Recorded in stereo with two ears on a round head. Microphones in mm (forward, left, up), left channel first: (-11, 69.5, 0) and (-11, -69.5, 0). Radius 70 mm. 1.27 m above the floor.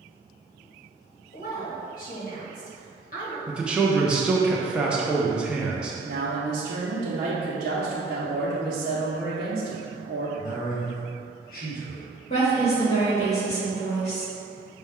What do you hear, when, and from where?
1.3 s a woman speaking: 60° left (ahead or behind), 1.4 m
3.5 s a man speaking: 5° right (ahead or behind), 0.5 m
6.0 s a man speaking: 75° right (ahead or behind), 0.7 m
10.4 s a man speaking: 70° left (ahead or behind), 1.4 m
12.3 s a woman speaking: 50° left (ahead or behind), 1.9 m